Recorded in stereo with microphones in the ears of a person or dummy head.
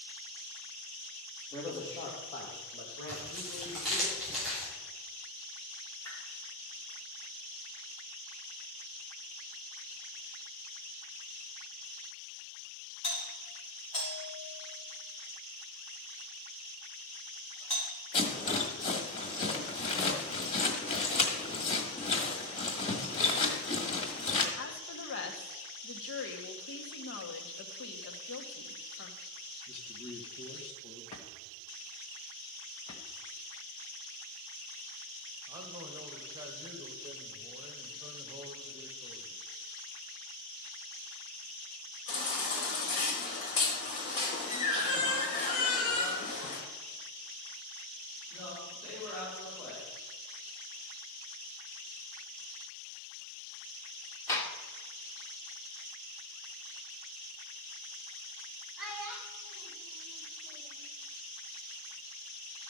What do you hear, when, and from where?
1.5 s a man speaking: 20° left (ahead or behind), 2 m; by 4.1 s 75° left (ahead or behind), 3 m
3.1 s tearing paper: 5° left (ahead or behind), 6 m
6.0 s a whoosh: 20° left (ahead or behind), 5 m
13.0 s a doorbell: 35° left (ahead or behind), 4 m
18.1 s a rattle: 35° left (ahead or behind), 1.8 m
24.6 s a woman speaking: 70° left (ahead or behind), 1.5 m
29.7 s a man speaking: 65° left (ahead or behind), 1.7 m
31.1 s a drawer: 40° left (ahead or behind), 1.2 m
35.5 s a man speaking: 20° right (ahead or behind), 1.3 m
42.1 s a baby crying: 45° left (ahead or behind), 2.5 m
48.3 s a man speaking: 5° left (ahead or behind), 4.5 m
54.3 s a gunshot: 20° left (ahead or behind), 1.5 m
58.8 s a child speaking: centre (ahead or behind), 3 m